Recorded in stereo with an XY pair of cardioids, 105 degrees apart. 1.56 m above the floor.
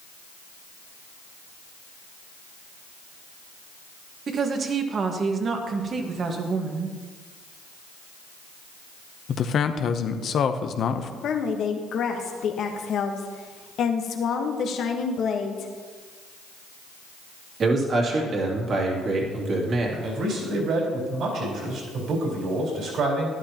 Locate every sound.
4.3 s a woman speaking: 45° right, 1.5 m
9.3 s a man speaking: 55° left, 0.7 m
11.2 s a woman speaking: 60° left, 1.2 m
17.6 s a man speaking: 50° right, 2.5 m
20.0 s a man speaking: 65° right, 4.5 m